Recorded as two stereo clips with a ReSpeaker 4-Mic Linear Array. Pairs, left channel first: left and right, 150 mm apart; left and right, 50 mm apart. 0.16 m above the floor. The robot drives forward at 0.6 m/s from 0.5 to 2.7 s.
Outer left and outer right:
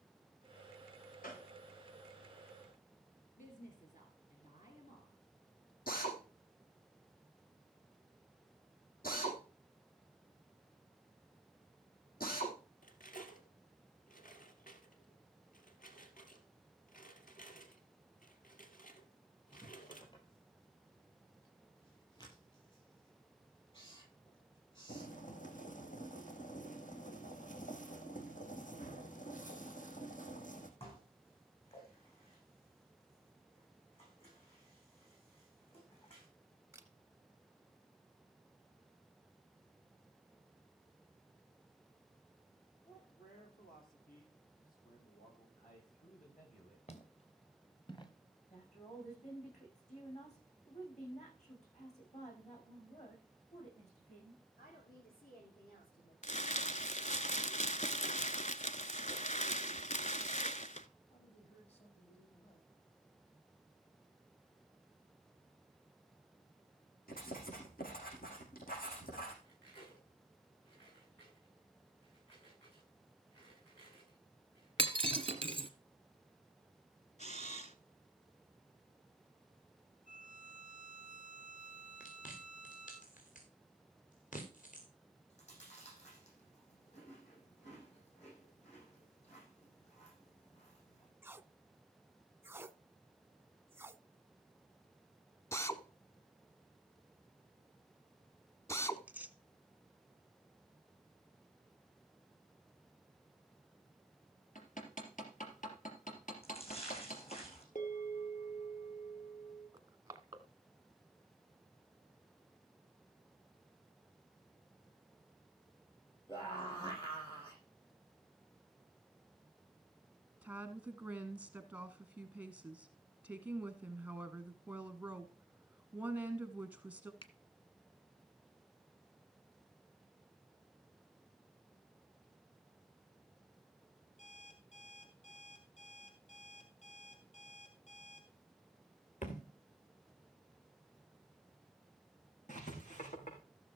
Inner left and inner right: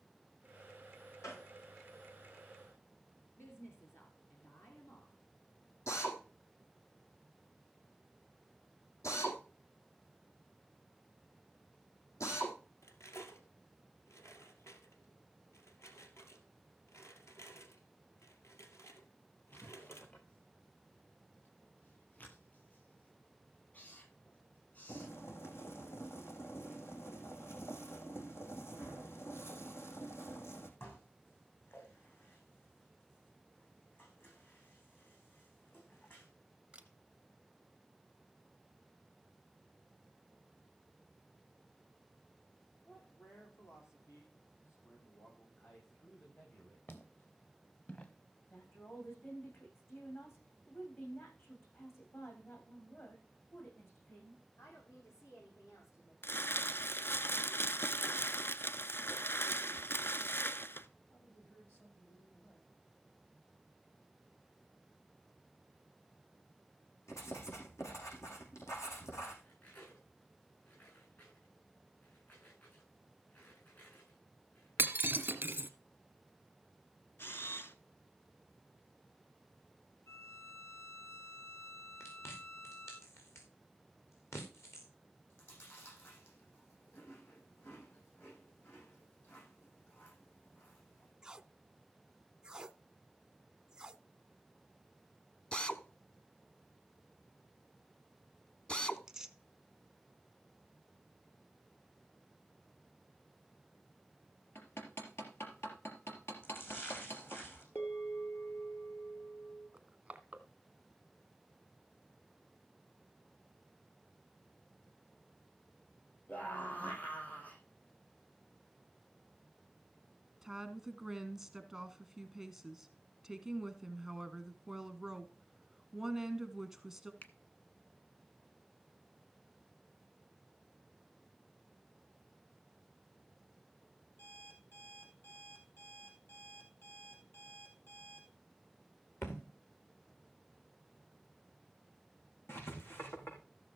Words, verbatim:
Business is up. Buy 'em off. Rare philosophy is where the wobble ties through the nebulae. After all that's been betwixt you and us, it wouldn't be natural to pass it by without one word, would it, Mister Finn? I don't need to see anything else to look at. Probably heard something in the way. Tad, with a grin, stepped off a few paces, taking with him, however, the coil of rope, one end of which was still...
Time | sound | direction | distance
1.2 | a gunshot | 70° left (ahead or behind) | 7 m
3.4 | a woman speaking | 55° left (ahead or behind) | 3 m
5.9 | a drill | 80° left | 6 m
12.8 | cutlery clinking | 70° left (ahead or behind) | 2 m
19.5 | writing | 35° left (ahead or behind) | 9 m
24.9 | boiling | 60° left (ahead or behind) | 2.5 m
30.8 | dishes clattering | 45° left (ahead or behind) | 6.5 m
36.7 | a camera shutter | 20° right (ahead or behind) | 1.7 m
42.9 | a man speaking | 75° left (ahead or behind) | 6.5 m
45.6 | a man speaking | 50° left (ahead or behind) | 8.5 m
46.9 | footsteps | 45° left (ahead or behind) | 2.5 m
48.5 | a woman speaking | 50° left (ahead or behind) | 9.5 m
54.6 | a woman speaking | 70° left (ahead or behind) | 6 m
56.2 | crumpling | 55° left (ahead or behind) | 0.7 m
61.1 | a man speaking | 45° left (ahead or behind) | 7.5 m
67.1 | writing | 80° left | 5.5 m
69.4 | cutlery clinking | 40° left (ahead or behind) | 10 m
74.8 | breaking glass | 40° right (ahead or behind) | 1.4 m
77.2 | a camera shutter | 55° left (ahead or behind) | 1.0 m
80.1 | a violin | 60° left (ahead or behind) | 1.0 m
82.0 | chewing | 60° left (ahead or behind) | 5 m
85.3 | chewing | 50° left (ahead or behind) | 9 m
91.2 | tape being pulled | 15° right (ahead or behind) | 0.5 m
95.5 | a drill | 20° left (ahead or behind) | 0.9 m
99.0 | tearing paper | 10° right (ahead or behind) | 0.8 m
104.5 | hammering | 60° left (ahead or behind) | 3.5 m
106.4 | a splash | 40° left (ahead or behind) | 3 m
107.8 | a bell | 55° left (ahead or behind) | 2 m
109.7 | crushing | 25° right (ahead or behind) | 1.4 m
116.3 | a scream | 30° left (ahead or behind) | 7 m
120.4 | a woman speaking | 10° right (ahead or behind) | 1.1 m
127.2 | a finger snap | 35° left (ahead or behind) | 1.2 m
134.2 | an alarm clock | 55° left (ahead or behind) | 3.5 m
139.2 | a thud | 55° left (ahead or behind) | 3 m
142.5 | writing | 55° left (ahead or behind) | 5 m